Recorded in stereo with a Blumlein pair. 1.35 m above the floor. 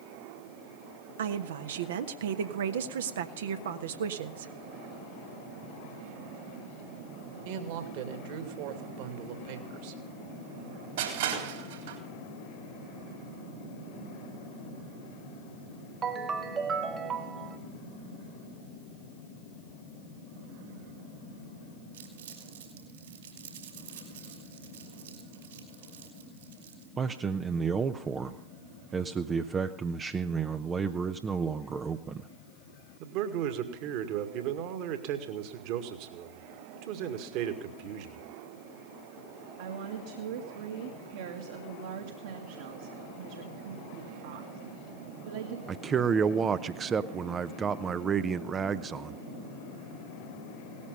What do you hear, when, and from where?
1.2 s a woman speaking: 60° right, 1.2 m
7.5 s a woman speaking: 45° right, 2.5 m
11.0 s crushing: 55° right, 3.5 m
16.0 s a ringtone: 20° right, 1.3 m
21.9 s crumpling: 65° right, 4 m
27.0 s a man speaking: 20° right, 0.7 m
33.0 s a man speaking: 45° right, 2.0 m
39.6 s a woman speaking: 55° right, 2 m
45.7 s a man speaking: 20° right, 0.7 m